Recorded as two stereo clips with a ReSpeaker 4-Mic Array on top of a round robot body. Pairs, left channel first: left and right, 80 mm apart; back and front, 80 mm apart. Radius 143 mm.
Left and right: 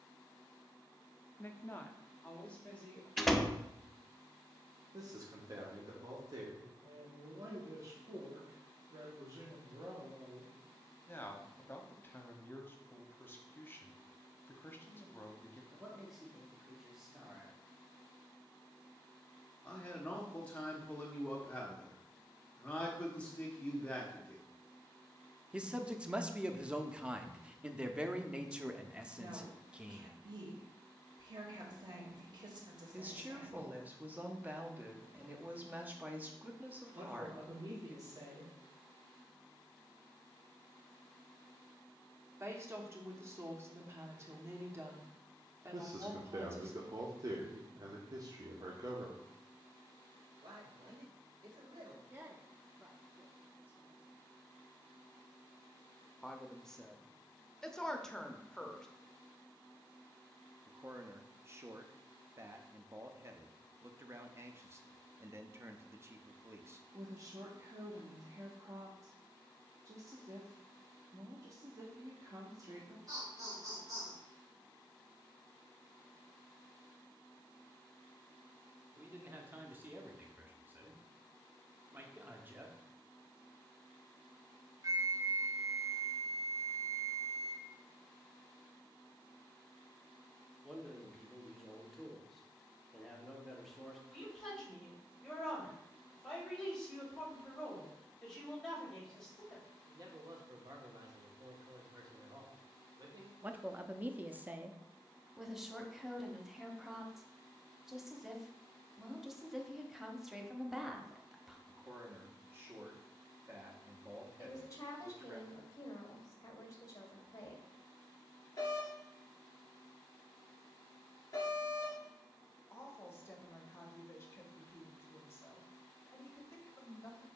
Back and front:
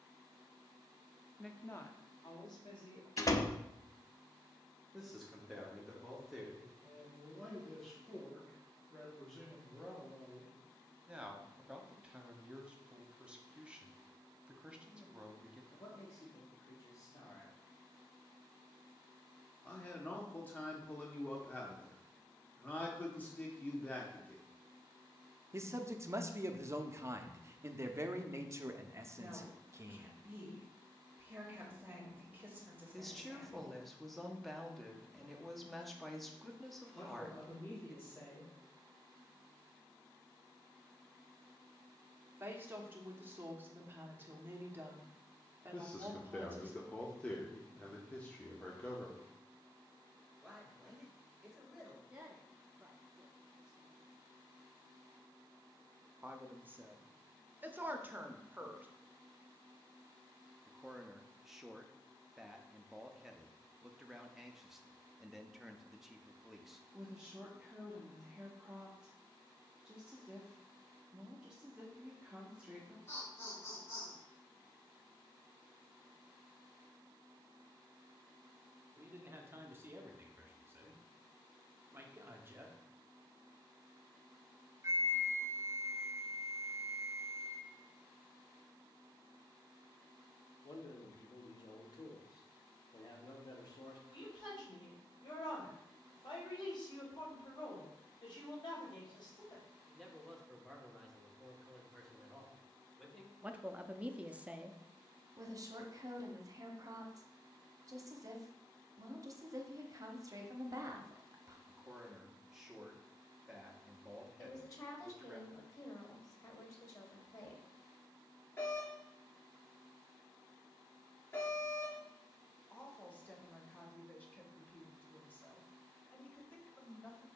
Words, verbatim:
McNutt, how old is he? This is confounding, but both do. And we weigh this fork, representing Rome. Now, about the time of Nero's brutal persecution, the Christians of Rome begin to... What makes you think the creature's snarl? I had an awful time pulling you up out of there, and I couldn't stick you back again. His subjects must be of his own kind, in their very nature and essence, no, king. Be. Pierre kept saying to kiss Princess His cheerfulness was unbounded, and it was matched by his goodness of what heart. What will Epimetheus say? Faced often with the source of the Panatil nearly done. And this is confounding, but both theory and the history of our government. Right, it's a little dead. Five of them said, "It's our turn first." The coroner, short, fat, and bald-headed, looked around anxiously and then turned to the chief of police. With a short coat and his hair cropped, just as if, no, just as if he had come straight from... We didn't have time to see everything, Gresham said. My God, Jeff. One million people use old tools and have no better source. Do you pledge me, Your Honor, if I release you upon parole, that you will never make this slip? He never was for barbarizing a full-colored person at all. Whitney? What will Epimetheus say? With a short coat and his hair cropped, just as if, well, just as if he had come straight from a bath. The coroner, short, fat, and bald-headed. It was a childish game of funerals at which the children played. Awful, Stepan Arkadyevich kept repeating to himself, and he could think of nothing.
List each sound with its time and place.
1.4 s a woman speaking: 85° left, 0.9 m; by 3.1 s 165° left, 2.5 m
3.2 s a door slam: 175° left, 0.9 m
4.9 s a man speaking: 90° right, 1.3 m
6.8 s a man speaking: 95° right, 1.7 m
11.1 s a man speaking: 60° left, 1.2 m
15.7 s a man speaking: 175° right, 1.4 m
19.6 s a man speaking: 140° left, 1.3 m
25.5 s a man speaking: 20° right, 0.9 m
29.2 s a woman speaking: 65° right, 2 m
32.9 s a woman speaking: 95° right, 1.3 m
36.9 s a woman speaking: 120° right, 2.5 m
42.4 s a woman speaking: 50° right, 1.5 m
45.7 s a man speaking: 110° right, 1.0 m
50.4 s a man speaking: 85° right, 2.5 m
52.1 s a woman speaking: 60° right, 1.2 m
56.2 s a woman speaking: 15° left, 1.0 m
60.7 s a man speaking: 85° right, 0.8 m
66.9 s a woman speaking: 75° right, 1.4 m
73.1 s laughter: 125° right, 3 m
79.0 s a man speaking: 40° right, 1.2 m
84.8 s a flute: 55° right, 0.7 m
90.6 s a man speaking: 175° left, 1.6 m
94.1 s a woman speaking: 170° left, 3.5 m
99.9 s a man speaking: 95° right, 1.7 m
103.4 s a woman speaking: 50° right, 0.8 m
105.4 s a woman speaking: 10° right, 1.2 m
111.7 s a man speaking: 80° right, 1.5 m
114.4 s a woman speaking: 135° left, 2.5 m
118.6 s a doorbell: 125° left, 3.5 m
122.7 s a woman speaking: 125° left, 1.6 m